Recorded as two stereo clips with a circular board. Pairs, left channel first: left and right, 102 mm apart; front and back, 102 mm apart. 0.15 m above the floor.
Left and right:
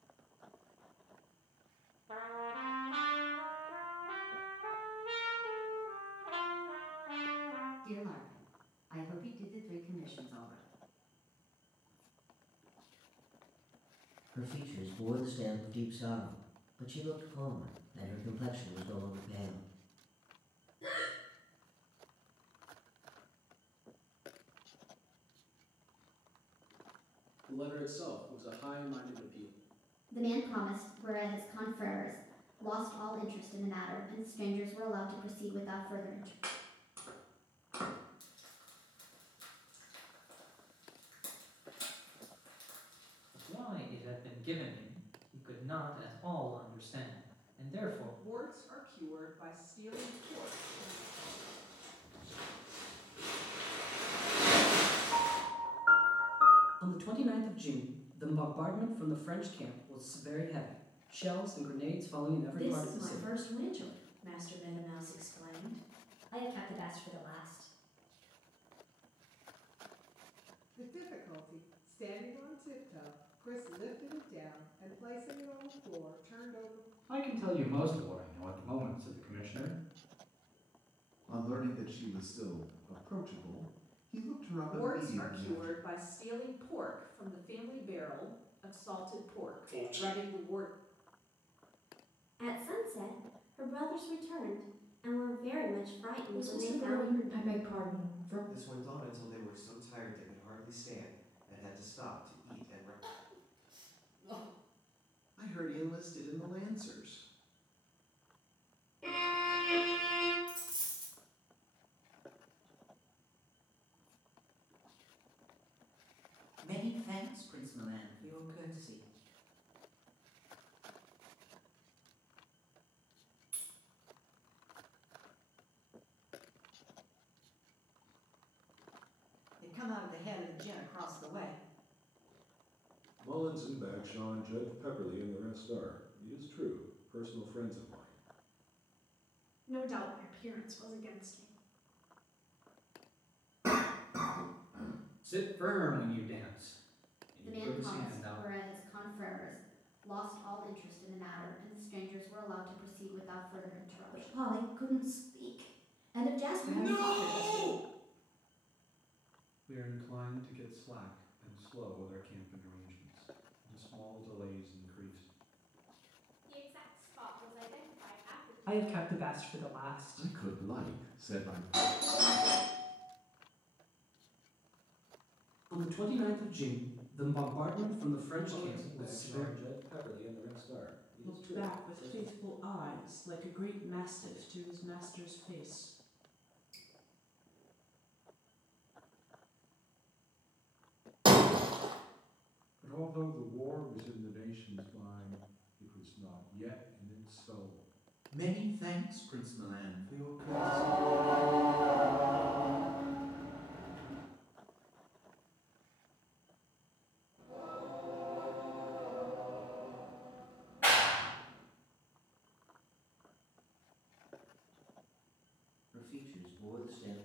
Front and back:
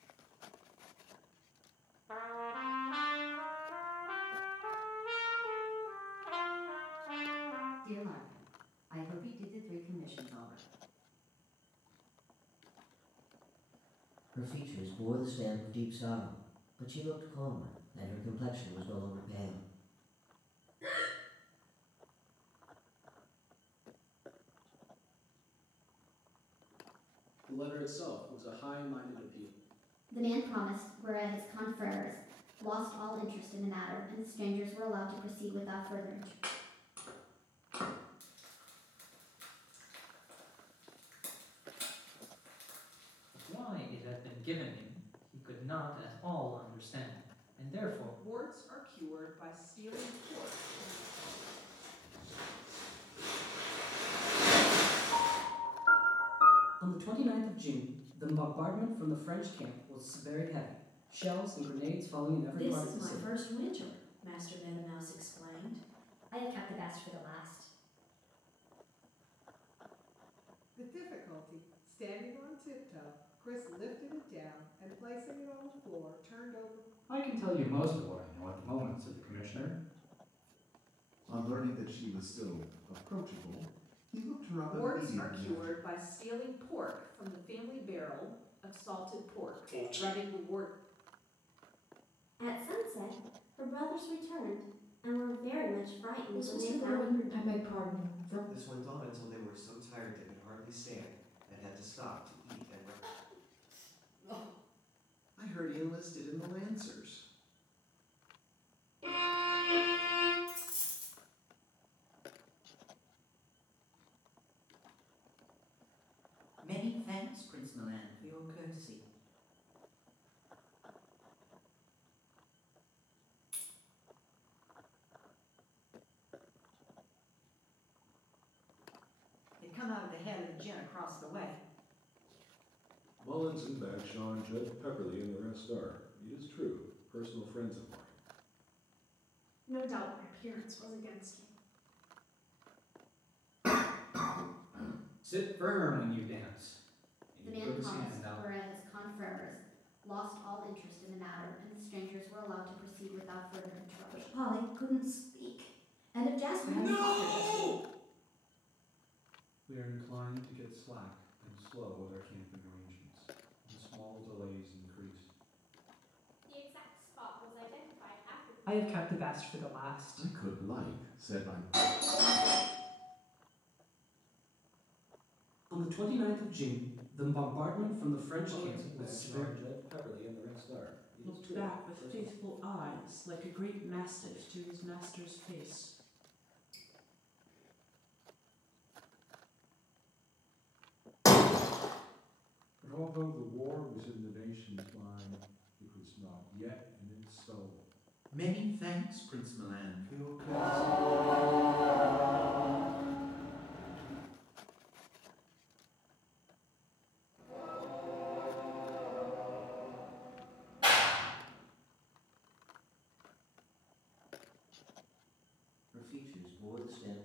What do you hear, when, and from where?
2.1 s a trumpet: 95° right, 0.8 m
7.8 s a woman speaking: 160° left, 1.2 m
14.3 s a man speaking: 10° left, 1.4 m
20.8 s breathing: 115° left, 1.2 m
27.5 s a man speaking: 35° right, 1.3 m
30.1 s a woman speaking: 150° left, 1.5 m
36.4 s chopping: 125° right, 1.2 m
38.2 s frying: 110° left, 2 m
43.3 s a man speaking: 50° right, 2.0 m
48.2 s a woman speaking: 95° right, 1.6 m
49.9 s crumpling: 155° right, 1.8 m
55.1 s a piano: 5° right, 0.8 m
56.8 s a man speaking: 175° left, 1.3 m
62.5 s a woman speaking: 20° right, 1.9 m
66.3 s a woman speaking: 120° left, 2.0 m
70.8 s a woman speaking: 80° left, 1.8 m
77.1 s a man speaking: 30° right, 1.3 m
81.3 s a man speaking: 160° left, 1.3 m
84.7 s a woman speaking: 55° left, 1.1 m
89.7 s a man speaking: 75° right, 1.2 m
92.4 s a woman speaking: straight ahead, 1.4 m
96.3 s a woman speaking: 20° right, 1.9 m
98.5 s a man speaking: 110° left, 1.6 m
103.0 s crying: 120° right, 1.4 m
105.4 s a man speaking: 40° left, 1.0 m
109.0 s a violin: 175° left, 0.8 m
110.5 s a dropped coin: 50° right, 1.3 m
116.6 s a man speaking: 120° right, 1.6 m
123.5 s keys jangling: 100° right, 0.7 m
129.6 s a man speaking: 65° right, 1.5 m
133.2 s a man speaking: 70° right, 1.3 m
139.7 s a woman speaking: 10° left, 1.4 m
143.6 s a cough: 120° right, 1.3 m
145.2 s a man speaking: 155° left, 1.9 m
147.4 s a woman speaking: 130° left, 1.6 m
154.1 s a woman speaking: 50° right, 1.5 m
156.6 s a shout: 155° left, 1.4 m
159.7 s a man speaking: 175° right, 2.0 m
166.5 s a woman speaking: 30° right, 1.6 m
168.7 s a woman speaking: 130° right, 1.1 m
170.2 s a man speaking: 170° left, 1.4 m
171.7 s a doorbell: 140° right, 1.6 m
175.7 s a man speaking: 140° left, 1.6 m
178.5 s a man speaking: 130° left, 1.4 m
181.2 s a woman speaking: 110° left, 1.9 m
186.7 s dripping: 35° right, 2 m
191.2 s breaking glass: 55° right, 0.5 m
192.8 s a man speaking: 170° left, 1.4 m
198.3 s a man speaking: 110° right, 1.5 m
200.4 s singing: 20° right, 1.4 m
207.4 s singing: 80° right, 0.7 m
210.8 s a clap: 155° left, 2 m
215.9 s a man speaking: 155° left, 1.5 m